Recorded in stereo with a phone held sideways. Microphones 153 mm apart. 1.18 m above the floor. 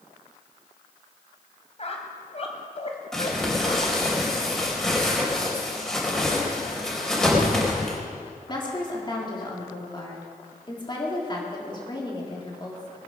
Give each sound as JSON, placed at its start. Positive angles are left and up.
{"t": 1.8, "sound": "a squeak", "side_deg": 45, "distance_m": 1.9}
{"t": 3.1, "sound": "crumpling", "side_deg": 5, "distance_m": 4.0}
{"t": 8.5, "sound": "a woman speaking", "side_deg": 30, "distance_m": 3.5}